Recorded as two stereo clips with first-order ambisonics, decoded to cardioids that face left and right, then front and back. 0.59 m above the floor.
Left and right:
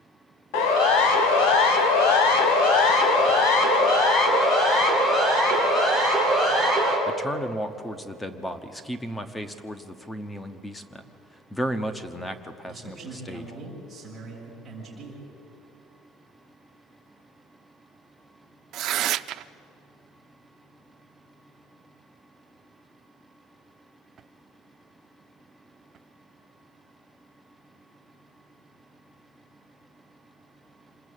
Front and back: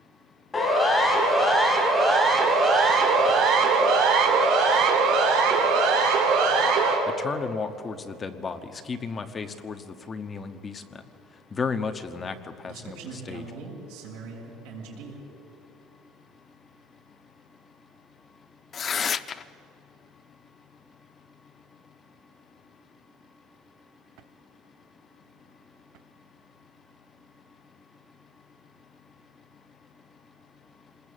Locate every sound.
0.5 s a siren: 75° left, 4 m; by 7.0 s 160° left, 6.5 m
7.1 s a man speaking: 25° left, 1.0 m
12.6 s a man speaking: 170° right, 6 m
18.7 s tearing paper: 60° right, 0.5 m
24.2 s a drawer: 155° right, 0.9 m